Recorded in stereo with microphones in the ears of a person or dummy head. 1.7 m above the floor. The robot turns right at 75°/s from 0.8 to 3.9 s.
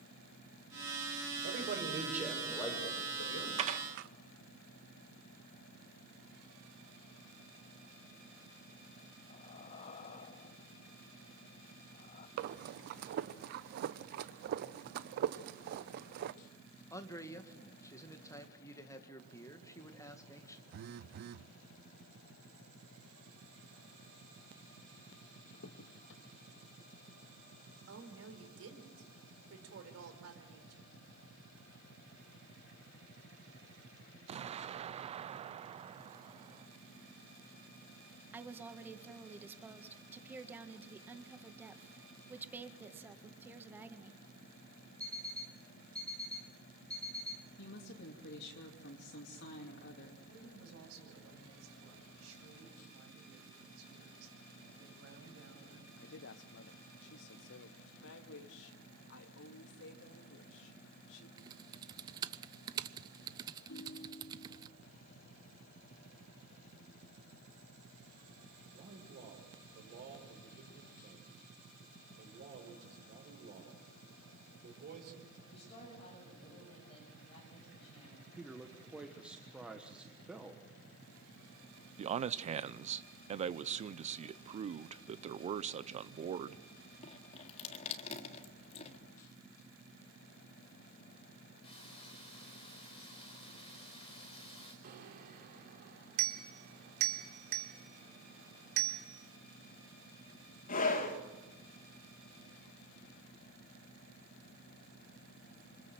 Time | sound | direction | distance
1.4 | a man speaking | 60° right | 6.5 m
3.6 | dishes clattering | 35° right (ahead or behind) | 1.3 m
9.3 | breathing | 40° left (ahead or behind) | 1.1 m
12.4 | breathing | 50° right (ahead or behind) | 0.8 m
16.9 | a man speaking | 15° left (ahead or behind) | 1.6 m
20.7 | a phone buzzing | 55° right (ahead or behind) | 0.6 m
25.5 | a crack | 75° left (ahead or behind) | 1.0 m
27.9 | a woman speaking | 85° right | 5 m
34.3 | an explosion | 30° right (ahead or behind) | 0.6 m
38.3 | a woman speaking | 10° right (ahead or behind) | 1.9 m
45.0 | an alarm clock | 10° left (ahead or behind) | 2 m
47.6 | a woman speaking | 70° left (ahead or behind) | 3 m
50.3 | a woman speaking | 85° right | 8.5 m
56.0 | a man speaking | 65° left (ahead or behind) | 0.8 m
58.0 | a woman speaking | 75° left (ahead or behind) | 2 m
61.4 | typing on a keyboard | 20° right (ahead or behind) | 0.9 m
63.7 | a ringtone | 60° left (ahead or behind) | 1.2 m
68.7 | a man speaking | 55° right (ahead or behind) | 5 m
75.5 | a woman speaking | 30° left (ahead or behind) | 7.5 m
78.4 | a man speaking | 5° right (ahead or behind) | 1.5 m
82.0 | a man speaking | 35° right (ahead or behind) | 0.8 m
87.0 | dripping | 40° left (ahead or behind) | 1.9 m
91.6 | frying | 30° left (ahead or behind) | 5 m
94.8 | a bicycle bell | 50° right (ahead or behind) | 3.5 m
100.7 | a scream | 45° left (ahead or behind) | 3 m